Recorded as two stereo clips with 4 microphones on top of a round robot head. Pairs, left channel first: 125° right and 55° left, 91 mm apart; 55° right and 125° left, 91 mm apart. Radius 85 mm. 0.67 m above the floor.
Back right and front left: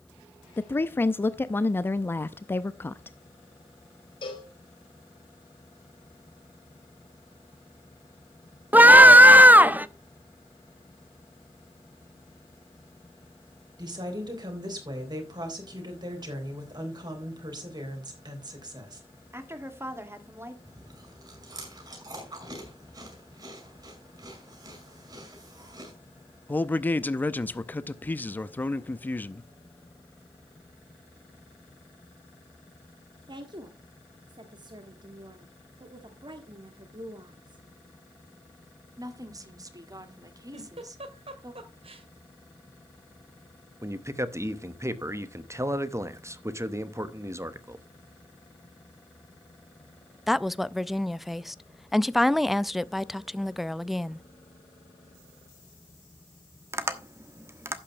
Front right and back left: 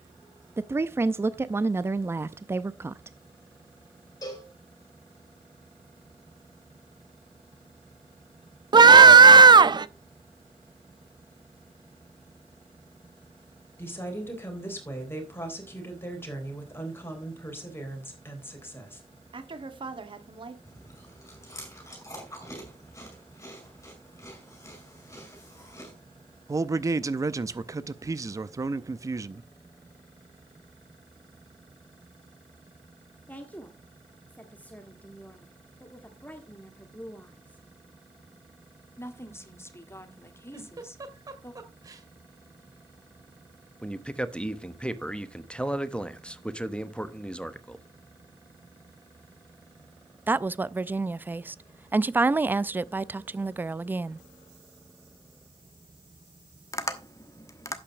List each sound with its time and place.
0.6 s a woman speaking: 175° left, 0.6 m
4.2 s a cowbell: 100° right, 4 m
8.7 s a scream: 120° left, 0.8 m
13.8 s a woman speaking: 10° left, 4 m
19.3 s a woman speaking: 115° left, 1.9 m
20.6 s chewing: 5° left, 5.5 m
26.5 s a man speaking: 170° left, 0.7 m
33.3 s a woman speaking: 20° left, 1.4 m
39.0 s a woman speaking: 5° left, 1.7 m
40.5 s a giggle: 75° left, 1.6 m
43.8 s a man speaking: 20° left, 1.1 m
50.3 s a woman speaking: 135° left, 0.5 m
56.7 s tapping: 5° right, 1.3 m